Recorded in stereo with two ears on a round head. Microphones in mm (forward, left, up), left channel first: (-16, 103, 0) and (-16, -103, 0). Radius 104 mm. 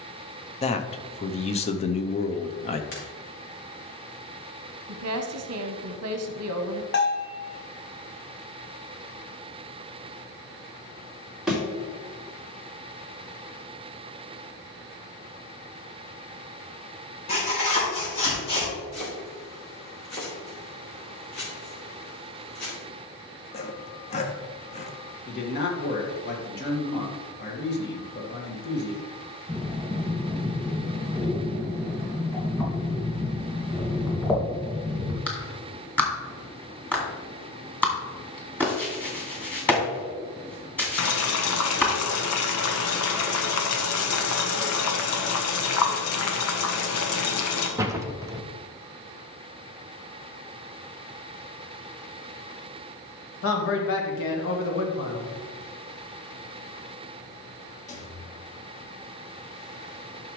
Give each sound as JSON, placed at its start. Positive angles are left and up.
{"t": 0.6, "sound": "a man speaking", "side_deg": 30, "distance_m": 0.8}
{"t": 2.9, "sound": "a pop", "side_deg": 55, "distance_m": 3.5}
{"t": 4.9, "sound": "a woman speaking", "side_deg": -70, "distance_m": 1.1}
{"t": 6.9, "sound": "a bell", "side_deg": 55, "distance_m": 3.0}
{"t": 11.5, "sound": "a thud", "side_deg": 0, "distance_m": 3.0}
{"t": 17.3, "sound": "tearing paper", "side_deg": 25, "distance_m": 3.5}
{"t": 18.9, "sound": "chopping", "side_deg": 45, "distance_m": 3.5}
{"t": 23.5, "sound": "sawing", "side_deg": 30, "distance_m": 1.1}
{"t": 25.3, "sound": "a man speaking", "side_deg": 50, "distance_m": 2.0}
{"t": 29.5, "sound": "breathing", "side_deg": 10, "distance_m": 2.5}
{"t": 35.3, "sound": "a clap", "side_deg": 5, "distance_m": 2.0}
{"t": 41.0, "sound": "boiling", "side_deg": 65, "distance_m": 1.3}
{"t": 47.8, "sound": "a door slam", "side_deg": -10, "distance_m": 0.7}
{"t": 53.4, "sound": "a man speaking", "side_deg": 65, "distance_m": 1.8}
{"t": 57.9, "sound": "a rattle", "side_deg": 35, "distance_m": 1.5}